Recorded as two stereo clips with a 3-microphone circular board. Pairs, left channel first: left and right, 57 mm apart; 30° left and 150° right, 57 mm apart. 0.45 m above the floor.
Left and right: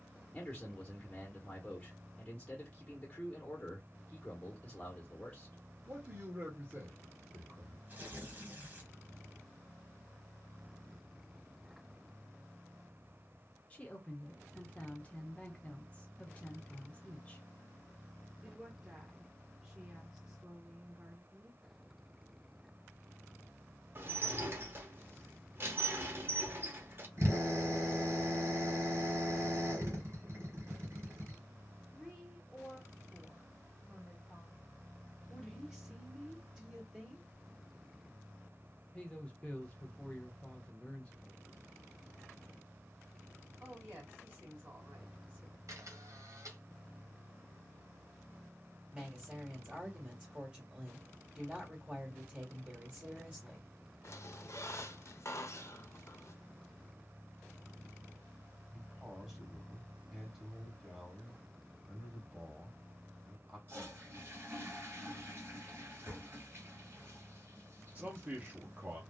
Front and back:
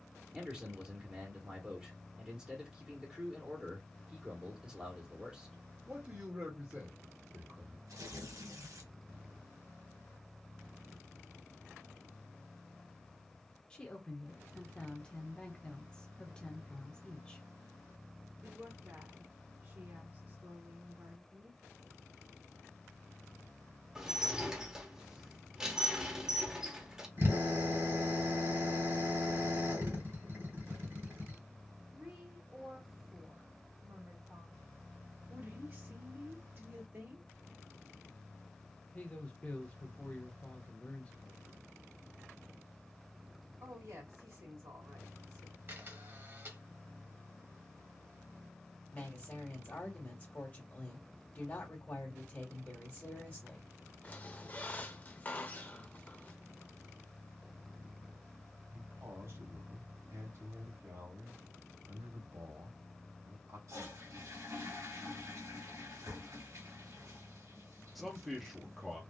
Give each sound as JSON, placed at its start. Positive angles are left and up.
{"t": 0.3, "sound": "a man speaking", "azimuth_deg": 145, "distance_m": 1.3}
{"t": 5.9, "sound": "a man speaking", "azimuth_deg": -115, "distance_m": 1.0}
{"t": 7.9, "sound": "tearing paper", "azimuth_deg": -150, "distance_m": 1.1}
{"t": 13.7, "sound": "a woman speaking", "azimuth_deg": 75, "distance_m": 1.1}
{"t": 18.4, "sound": "a woman speaking", "azimuth_deg": -165, "distance_m": 1.0}
{"t": 23.9, "sound": "dishes clattering", "azimuth_deg": -75, "distance_m": 0.9}
{"t": 27.2, "sound": "a drill", "azimuth_deg": -115, "distance_m": 2.5}
{"t": 31.9, "sound": "a woman speaking", "azimuth_deg": 170, "distance_m": 1.2}
{"t": 35.3, "sound": "a woman speaking", "azimuth_deg": -165, "distance_m": 1.7}
{"t": 38.9, "sound": "a man speaking", "azimuth_deg": 50, "distance_m": 0.9}
{"t": 43.6, "sound": "a woman speaking", "azimuth_deg": -150, "distance_m": 1.8}
{"t": 45.7, "sound": "a camera shutter", "azimuth_deg": -105, "distance_m": 1.4}
{"t": 48.9, "sound": "a woman speaking", "azimuth_deg": -25, "distance_m": 1.2}
{"t": 54.0, "sound": "a squeak", "azimuth_deg": 85, "distance_m": 0.6}
{"t": 58.7, "sound": "a man speaking", "azimuth_deg": -170, "distance_m": 2.5}
{"t": 63.7, "sound": "a toilet flushing", "azimuth_deg": -135, "distance_m": 1.9}
{"t": 68.0, "sound": "a man speaking", "azimuth_deg": -60, "distance_m": 0.9}